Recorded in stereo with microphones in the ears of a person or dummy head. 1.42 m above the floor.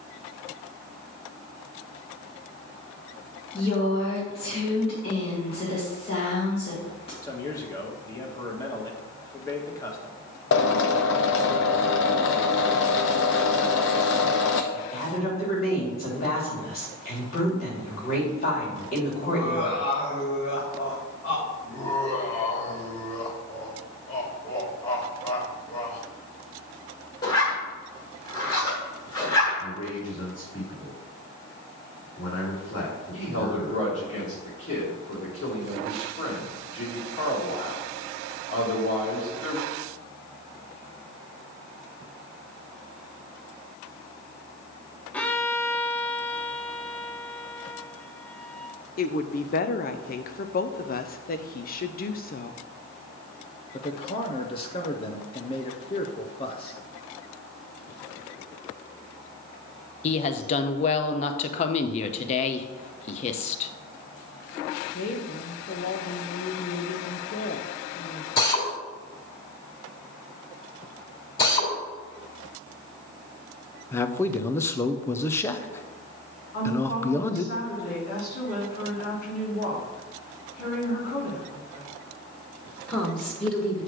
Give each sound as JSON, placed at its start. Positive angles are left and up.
{"t": 3.5, "sound": "a woman speaking", "side_deg": 30, "distance_m": 2.5}
{"t": 7.2, "sound": "a man speaking", "side_deg": 15, "distance_m": 1.5}
{"t": 10.5, "sound": "a drill", "side_deg": 65, "distance_m": 0.7}
{"t": 14.7, "sound": "a woman speaking", "side_deg": 50, "distance_m": 3.0}
{"t": 19.2, "sound": "laughter", "side_deg": 45, "distance_m": 3.5}
{"t": 21.6, "sound": "laughter", "side_deg": 30, "distance_m": 2.0}
{"t": 27.2, "sound": "a zipper", "side_deg": 20, "distance_m": 1.3}
{"t": 29.6, "sound": "a man speaking", "side_deg": 35, "distance_m": 4.0}
{"t": 33.1, "sound": "a man speaking", "side_deg": 40, "distance_m": 3.0}
{"t": 45.1, "sound": "a violin", "side_deg": 10, "distance_m": 0.6}
{"t": 49.0, "sound": "a woman speaking", "side_deg": 45, "distance_m": 0.5}
{"t": 53.7, "sound": "a man speaking", "side_deg": 35, "distance_m": 0.8}
{"t": 60.0, "sound": "a woman speaking", "side_deg": 40, "distance_m": 0.6}
{"t": 64.9, "sound": "a woman speaking", "side_deg": 50, "distance_m": 1.0}
{"t": 68.4, "sound": "a drill", "side_deg": 25, "distance_m": 2.5}
{"t": 73.9, "sound": "a man speaking", "side_deg": 15, "distance_m": 0.7}
{"t": 76.5, "sound": "a woman speaking", "side_deg": 55, "distance_m": 3.0}
{"t": 82.9, "sound": "a woman speaking", "side_deg": 5, "distance_m": 1.7}